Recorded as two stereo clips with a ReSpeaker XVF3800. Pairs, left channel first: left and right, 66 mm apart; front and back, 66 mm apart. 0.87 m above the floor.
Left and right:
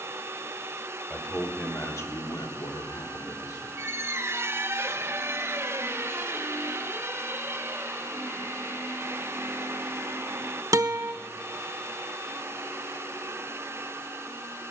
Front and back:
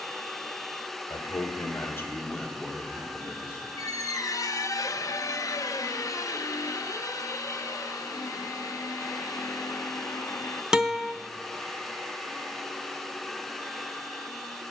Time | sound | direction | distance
1.1 | a man speaking | 15° left | 2 m
3.8 | a squeak | 35° right | 0.5 m
10.7 | a guitar | 100° right | 0.8 m